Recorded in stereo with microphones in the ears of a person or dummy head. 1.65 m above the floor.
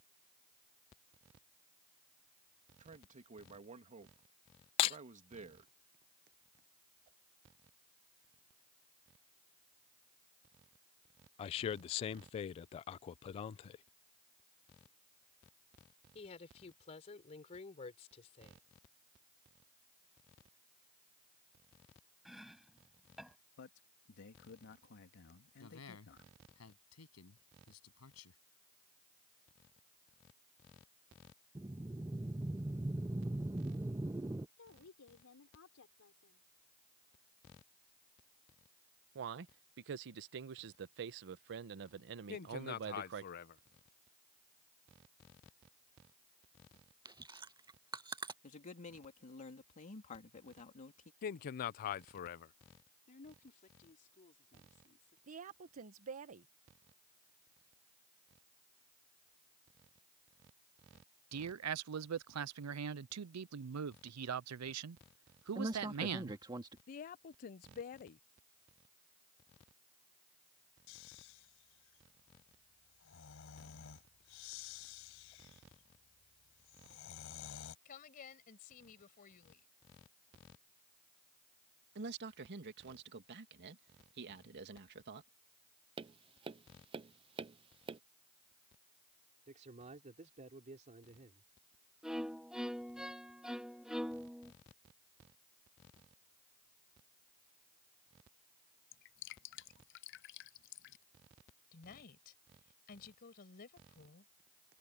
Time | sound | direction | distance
2.8 | a man speaking | 30° right (ahead or behind) | ?
4.8 | breaking glass | 30° left (ahead or behind) | ?
11.4 | a man speaking | 30° left (ahead or behind) | ?
16.1 | a woman speaking | 35° left (ahead or behind) | ?
22.2 | chopping | 5° left (ahead or behind) | ?
23.6 | a man speaking | 60° left (ahead or behind) | ?
25.6 | a man speaking | 85° left | ?
31.6 | breathing | 15° right (ahead or behind) | ?
34.6 | a woman speaking | 80° left | ?
39.1 | a man speaking | 50° right (ahead or behind) | ?
42.3 | a man speaking | 55° left (ahead or behind) | ?
47.0 | chewing | 15° right (ahead or behind) | ?
48.4 | a man speaking | 45° left (ahead or behind) | ?
51.2 | a man speaking | 45° left (ahead or behind) | ?
53.1 | a woman speaking | 40° left (ahead or behind) | ?
55.3 | a woman speaking | 30° right (ahead or behind) | ?
61.3 | a man speaking | 75° right (ahead or behind) | ?
65.5 | a man speaking | 30° right (ahead or behind) | ?
66.9 | a woman speaking | 40° left (ahead or behind) | ?
70.9 | snoring | 75° left (ahead or behind) | ?
77.8 | a woman speaking | 45° left (ahead or behind) | ?
82.0 | a man speaking | 60° right (ahead or behind) | ?
86.0 | tapping | 30° right (ahead or behind) | ?
89.5 | a man speaking | 45° right (ahead or behind) | ?
92.0 | a violin | 5° right (ahead or behind) | ?
98.9 | dripping | 70° left (ahead or behind) | ?
101.7 | a woman speaking | 50° left (ahead or behind) | ?